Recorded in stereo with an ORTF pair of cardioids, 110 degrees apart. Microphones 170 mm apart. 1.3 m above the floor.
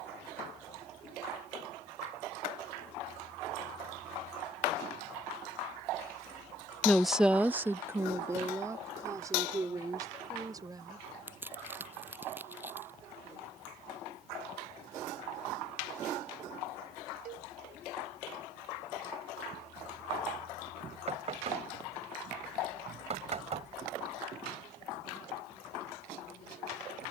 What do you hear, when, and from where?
6.8 s a woman speaking: 10° left; by 11.1 s 20° right
11.3 s a crack: 10° right
17.2 s a cowbell: 60° right
21.1 s knocking: 40° right